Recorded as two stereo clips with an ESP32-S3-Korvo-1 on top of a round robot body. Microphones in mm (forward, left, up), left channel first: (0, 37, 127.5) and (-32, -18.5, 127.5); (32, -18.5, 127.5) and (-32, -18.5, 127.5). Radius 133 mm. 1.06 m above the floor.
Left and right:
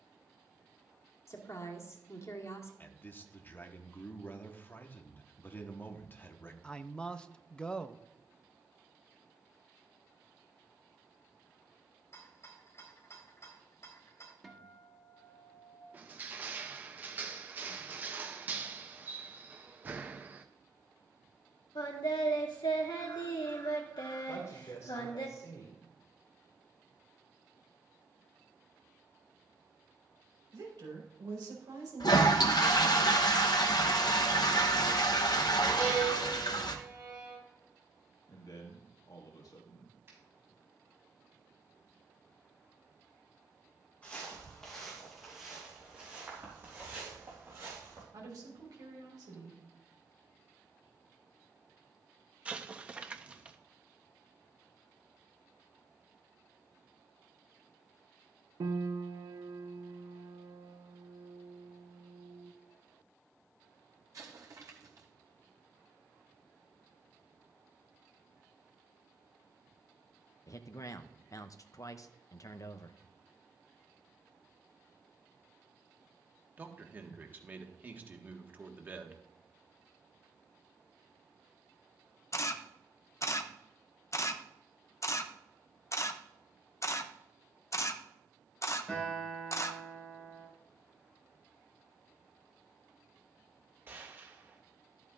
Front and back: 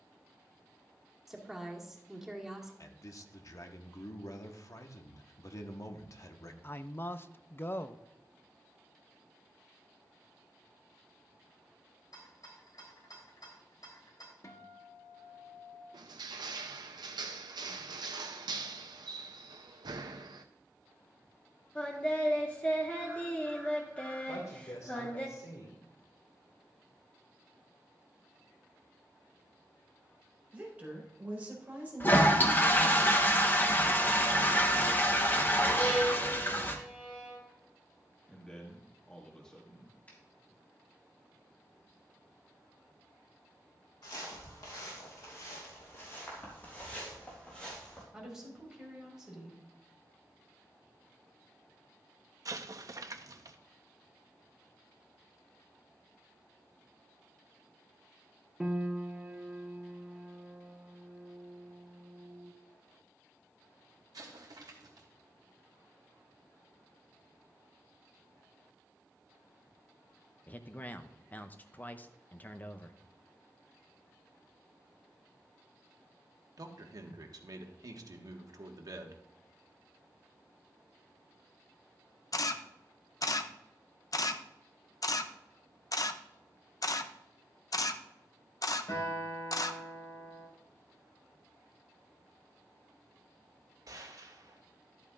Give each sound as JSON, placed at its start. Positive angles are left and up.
{"t": 1.3, "sound": "a woman speaking", "azimuth_deg": 95, "distance_m": 2.0}
{"t": 2.8, "sound": "a man speaking", "azimuth_deg": 10, "distance_m": 1.3}
{"t": 6.6, "sound": "a man speaking", "azimuth_deg": -5, "distance_m": 0.7}
{"t": 12.1, "sound": "a rattle", "azimuth_deg": 10, "distance_m": 3.5}
{"t": 14.4, "sound": "a guitar", "azimuth_deg": -30, "distance_m": 1.5}
{"t": 15.9, "sound": "crushing", "azimuth_deg": 175, "distance_m": 0.6}
{"t": 21.8, "sound": "singing", "azimuth_deg": 70, "distance_m": 1.4}
{"t": 24.3, "sound": "a woman speaking", "azimuth_deg": 15, "distance_m": 2.5}
{"t": 30.5, "sound": "a woman speaking", "azimuth_deg": -115, "distance_m": 4.5}
{"t": 32.0, "sound": "a toilet flushing", "azimuth_deg": 60, "distance_m": 1.0}
{"t": 35.8, "sound": "a violin", "azimuth_deg": -65, "distance_m": 4.0}
{"t": 38.3, "sound": "a man speaking", "azimuth_deg": 80, "distance_m": 2.0}
{"t": 40.1, "sound": "a finger snap", "azimuth_deg": -65, "distance_m": 3.5}
{"t": 44.0, "sound": "footsteps", "azimuth_deg": -10, "distance_m": 3.0}
{"t": 48.1, "sound": "a woman speaking", "azimuth_deg": -100, "distance_m": 5.0}
{"t": 52.5, "sound": "an explosion", "azimuth_deg": 170, "distance_m": 1.0}
{"t": 58.6, "sound": "a piano", "azimuth_deg": -100, "distance_m": 0.7}
{"t": 64.1, "sound": "an explosion", "azimuth_deg": -155, "distance_m": 1.2}
{"t": 70.5, "sound": "a man speaking", "azimuth_deg": 55, "distance_m": 0.7}
{"t": 76.6, "sound": "a man speaking", "azimuth_deg": 180, "distance_m": 1.5}
{"t": 82.3, "sound": "a camera shutter", "azimuth_deg": 20, "distance_m": 0.7}
{"t": 88.9, "sound": "a guitar", "azimuth_deg": -30, "distance_m": 5.5}
{"t": 93.9, "sound": "a gunshot", "azimuth_deg": -175, "distance_m": 2.5}